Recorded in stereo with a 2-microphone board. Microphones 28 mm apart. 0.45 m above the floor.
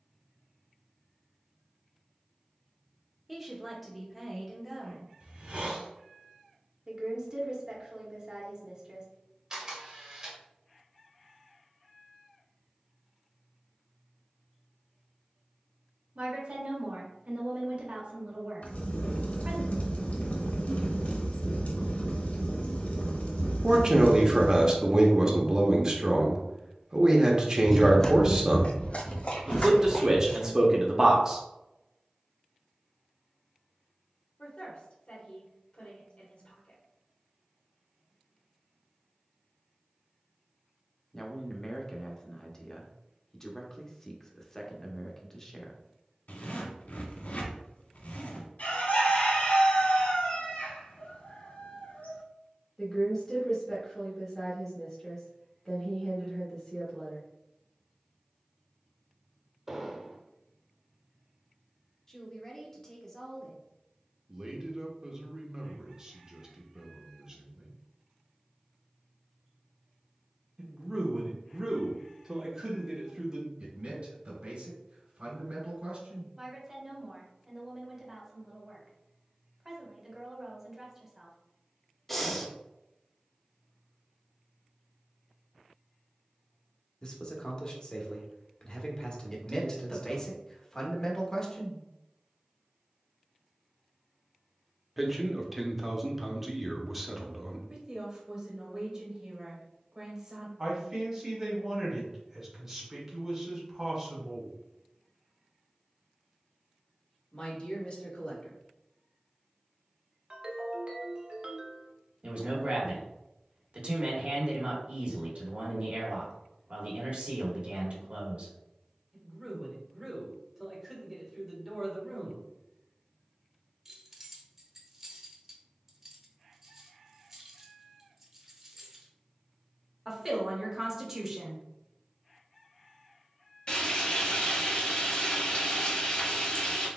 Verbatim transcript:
He should like to be paid and go. The groom stood respectfully beside his mistress. Margaret said no more, and the woman went about some little work. Presently... Fortunately for us, the wind wasn't blowing strong, but we had to change our course some. He flipped a switch and spoke into the box. "For thirst," said he, putting it in his pocket. Now when an American has an idea, he directly seeks a second American to share. The groom stood respectfully beside his mistress. Then he handed her the sealed letter. "She will be ready to take us all in." "Laid it up as a remembrance," suggested Bella musingly. It grew and it grew, till I couldn't get it through the... Admit the basic, fundamental question? Margaret said no more, and the woman went about some little work. Presently the girl arose and dressed herself. This was accomplished safely, but having passed an intimate Admit the basic, fundamental question? Pension of ten thousand pounds a year was settled on. Frithiof was a Norwegian hero, grandson... I fancy they wanted it as conspicuous as possible. My dear Mister Collector. There was no grabbing. The two men handed him up easily to the one in the airlock, while the inner seal began to close. It grew and it grew, till I couldn't get it through the door of the room. A fiddle on your constitution.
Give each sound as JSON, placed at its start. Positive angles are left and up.
{"t": 3.3, "sound": "a woman speaking", "side_deg": 0, "distance_m": 0.8}
{"t": 5.2, "sound": "a hiss", "side_deg": -45, "distance_m": 1.8}
{"t": 6.9, "sound": "a woman speaking", "side_deg": -30, "distance_m": 1.1}
{"t": 9.5, "sound": "a camera shutter", "side_deg": -25, "distance_m": 1.4}
{"t": 16.1, "sound": "a woman speaking", "side_deg": -55, "distance_m": 1.3}
{"t": 18.6, "sound": "a crack", "side_deg": 65, "distance_m": 0.9}
{"t": 23.6, "sound": "a man speaking", "side_deg": -30, "distance_m": 0.8}
{"t": 27.7, "sound": "running footsteps", "side_deg": -5, "distance_m": 0.6}
{"t": 29.5, "sound": "a man speaking", "side_deg": -20, "distance_m": 0.8}
{"t": 34.4, "sound": "a woman speaking", "side_deg": 50, "distance_m": 1.4}
{"t": 41.1, "sound": "a man speaking", "side_deg": 20, "distance_m": 0.7}
{"t": 46.3, "sound": "a zipper", "side_deg": 80, "distance_m": 1.1}
{"t": 48.6, "sound": "a bird", "side_deg": 75, "distance_m": 1.9}
{"t": 52.8, "sound": "a woman speaking", "side_deg": 20, "distance_m": 1.1}
{"t": 59.7, "sound": "an explosion", "side_deg": -10, "distance_m": 0.6}
{"t": 62.1, "sound": "a woman speaking", "side_deg": 15, "distance_m": 0.9}
{"t": 64.3, "sound": "a man speaking", "side_deg": -25, "distance_m": 0.8}
{"t": 70.6, "sound": "a man speaking", "side_deg": -20, "distance_m": 0.9}
{"t": 73.6, "sound": "a man speaking", "side_deg": -50, "distance_m": 1.9}
{"t": 76.3, "sound": "a woman speaking", "side_deg": -15, "distance_m": 1.3}
{"t": 82.1, "sound": "breathing", "side_deg": 5, "distance_m": 0.6}
{"t": 87.0, "sound": "a man speaking", "side_deg": 35, "distance_m": 1.0}
{"t": 89.3, "sound": "a man speaking", "side_deg": 20, "distance_m": 0.9}
{"t": 95.0, "sound": "a man speaking", "side_deg": -5, "distance_m": 0.7}
{"t": 97.7, "sound": "a woman speaking", "side_deg": -30, "distance_m": 1.2}
{"t": 100.6, "sound": "a man speaking", "side_deg": -15, "distance_m": 1.6}
{"t": 107.3, "sound": "a man speaking", "side_deg": 45, "distance_m": 1.4}
{"t": 110.3, "sound": "a ringtone", "side_deg": -35, "distance_m": 0.9}
{"t": 112.2, "sound": "a man speaking", "side_deg": -50, "distance_m": 1.4}
{"t": 119.1, "sound": "a man speaking", "side_deg": -5, "distance_m": 1.4}
{"t": 123.8, "sound": "keys jangling", "side_deg": -15, "distance_m": 0.9}
{"t": 130.1, "sound": "a woman speaking", "side_deg": -15, "distance_m": 1.1}
{"t": 133.7, "sound": "frying", "side_deg": 40, "distance_m": 2.0}